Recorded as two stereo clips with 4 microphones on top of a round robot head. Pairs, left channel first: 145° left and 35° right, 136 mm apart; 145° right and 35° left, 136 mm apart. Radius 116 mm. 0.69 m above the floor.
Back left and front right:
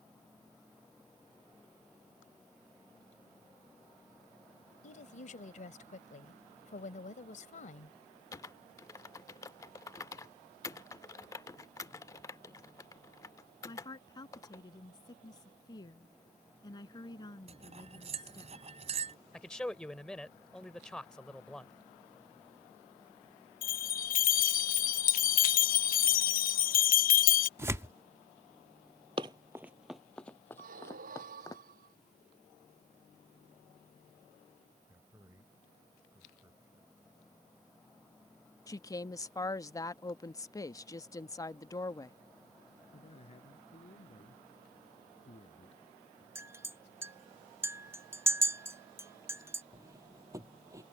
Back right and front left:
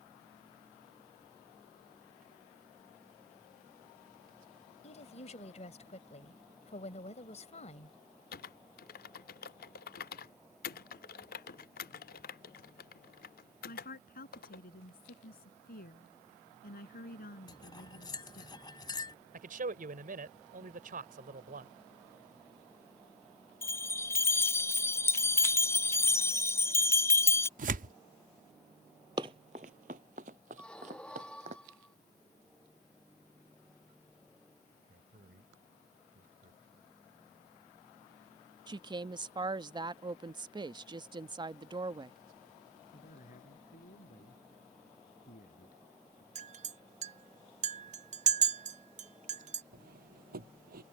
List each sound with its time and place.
4.8 s a woman speaking: 175° left
8.3 s typing on a keyboard: 150° right
13.7 s a woman speaking: 155° right
17.5 s cutlery clinking: 80° right
19.3 s a man speaking: 60° left
23.6 s a bell: 145° left
27.6 s tearing paper: 35° left
29.2 s running footsteps: 5° right; by 31.6 s 75° left
30.6 s a squeak: 60° right
34.9 s a man speaking: 35° left
38.7 s a woman speaking: 85° left
42.9 s a man speaking: 170° right
46.4 s a clink: 30° left
49.7 s cutlery clinking: 30° left